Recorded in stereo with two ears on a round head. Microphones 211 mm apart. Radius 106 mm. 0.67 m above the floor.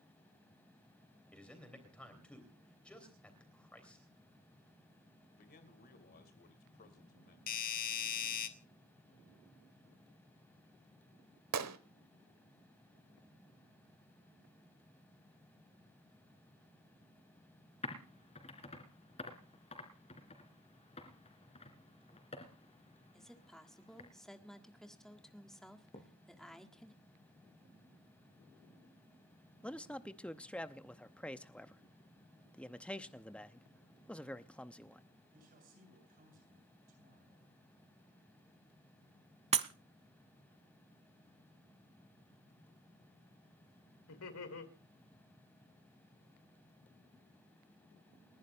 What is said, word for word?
It is in the nick of time, too, just at the crisis. I began to realize what its presence meant. Is it possible, said Monte Cristo to himself, that I can... Let us not be too extravagant with our praise, however. The imitation of the bag was a very clumsy one. We shall see what comes of it tomorrow.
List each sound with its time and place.
1.3 s a man speaking: 5° left (ahead or behind), 3 m
5.3 s a man speaking: 45° left (ahead or behind), 2.5 m
7.5 s a doorbell: 40° left (ahead or behind), 1.2 m
11.5 s a gunshot: 75° right (ahead or behind), 1.2 m
17.8 s typing on a keyboard: 25° left (ahead or behind), 3 m
23.1 s a woman speaking: centre (ahead or behind), 1.6 m
25.9 s a thud: 25° left (ahead or behind), 6 m
29.6 s a man speaking: 5° left (ahead or behind), 0.6 m
35.3 s a man speaking: 35° right (ahead or behind), 8 m
39.5 s breaking glass: 25° right (ahead or behind), 0.7 m
44.1 s laughter: 65° left (ahead or behind), 2.5 m